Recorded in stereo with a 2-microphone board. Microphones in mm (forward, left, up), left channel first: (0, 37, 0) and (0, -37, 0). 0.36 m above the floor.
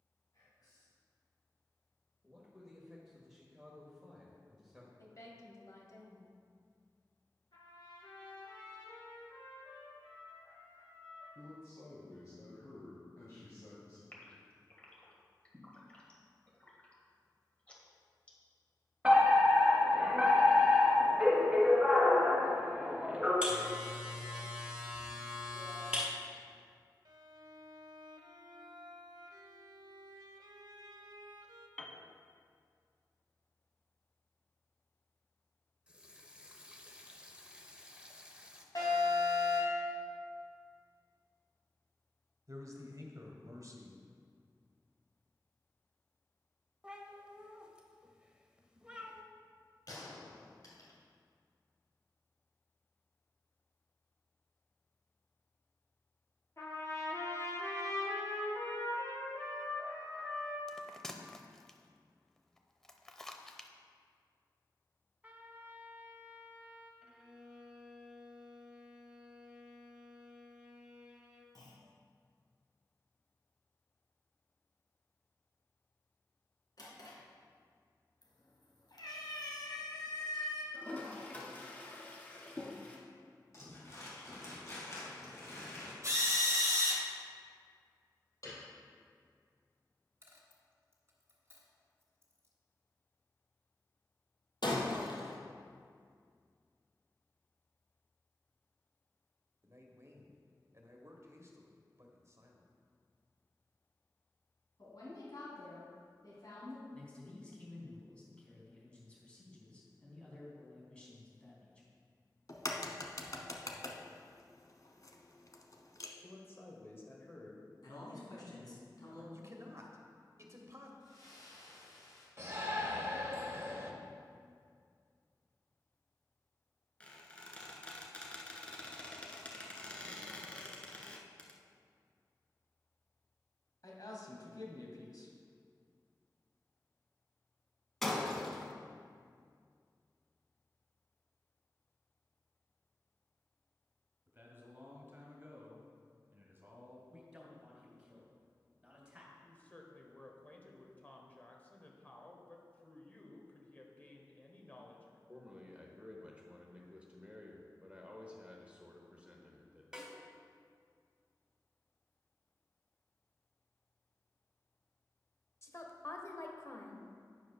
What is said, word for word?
X. What were the effects of the Chicago fire in December? They begged him to lie down. He looked sideways at her, and she says, there is the anchor of mercy. The night waned, and I worked hastily, but in silence. But when they got there, they found... Next to these came the mules that carried the engines for sieges, and the other warlike machines of that nature. He went sideways at her. And all these questions, tell him you cannot. It's impossible. I asked him to give me a piece. But that is a long time ago, and it is all... We don't want him killed, not attacked. You certainly were acquainted with Tom Jackson, and how, but through you, could he have gained any knowledge? Formerly, I very much wanted Nicholas to marry her, but I always had a sort of resentment that... She felt oddly like crying.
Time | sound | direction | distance
0.3 | whispering | 65° left (ahead or behind) | 3 m
2.2 | a man speaking | 5° right (ahead or behind) | 1.5 m
5.0 | a woman speaking | 45° left (ahead or behind) | 1.9 m
7.5 | a trumpet | 80° left | 3 m
11.3 | a man speaking | 50° left (ahead or behind) | 1.9 m
14.1 | a gasp | 15° left (ahead or behind) | 1.6 m
19.0 | a fire alarm | 15° right (ahead or behind) | 3 m
23.4 | a buzzer | 15° right (ahead or behind) | 2 m
27.1 | a violin | 60° right (ahead or behind) | 0.6 m
31.8 | a piano | 15° left (ahead or behind) | 1.0 m
35.9 | a running tap | 15° right (ahead or behind) | 1.0 m
38.8 | an alarm | 60° left (ahead or behind) | 3 m
42.5 | a man speaking | 50° right (ahead or behind) | 1.5 m
46.8 | a cat meowing | 15° right (ahead or behind) | 0.9 m
49.9 | a gunshot | 55° left (ahead or behind) | 2 m
56.6 | a trumpet | 40° left (ahead or behind) | 2.5 m
60.7 | a bell | 5° left (ahead or behind) | 0.6 m
65.2 | a trumpet | 25° right (ahead or behind) | 1.1 m
67.0 | a violin | 10° right (ahead or behind) | 1.1 m
71.5 | a clunk | 65° left (ahead or behind) | 3 m
76.8 | a drawer | 65° left (ahead or behind) | 3 m
78.2 | a cat meowing | 70° left (ahead or behind) | 1.5 m
80.7 | a toilet flushing | 20° left (ahead or behind) | 1.9 m
83.5 | crumpling | 45° left (ahead or behind) | 2.5 m
86.0 | a drill | 45° right (ahead or behind) | 1.6 m
88.4 | a piano | 50° left (ahead or behind) | 3.5 m
90.2 | a dropped coin | 35° right (ahead or behind) | 1.8 m
94.6 | breaking glass | 80° left | 1.7 m
99.6 | a man speaking | 40° right (ahead or behind) | 1.2 m
104.8 | a woman speaking | 60° left (ahead or behind) | 3 m
106.9 | a man speaking | 15° left (ahead or behind) | 3 m
112.5 | a crack | 50° left (ahead or behind) | 0.9 m
116.2 | a man speaking | 30° left (ahead or behind) | 1.7 m
117.8 | a man speaking | 60° left (ahead or behind) | 3.5 m
119.3 | a man speaking | 40° right (ahead or behind) | 1.2 m
121.0 | a splash | 55° left (ahead or behind) | 2.5 m
122.4 | a shout | 35° right (ahead or behind) | 1.0 m
127.0 | a squeak | 15° left (ahead or behind) | 1.2 m
133.8 | a man speaking | 55° left (ahead or behind) | 1.9 m
138.0 | breaking glass | 5° left (ahead or behind) | 1.4 m
144.3 | a man speaking | 30° right (ahead or behind) | 1.9 m
147.1 | a man speaking | 15° right (ahead or behind) | 2.5 m
149.4 | a woman speaking | 20° left (ahead or behind) | 1.3 m
155.3 | a man speaking | 15° right (ahead or behind) | 1.0 m
159.9 | a snare drum | 10° right (ahead or behind) | 2 m
165.6 | a woman speaking | 40° left (ahead or behind) | 1.0 m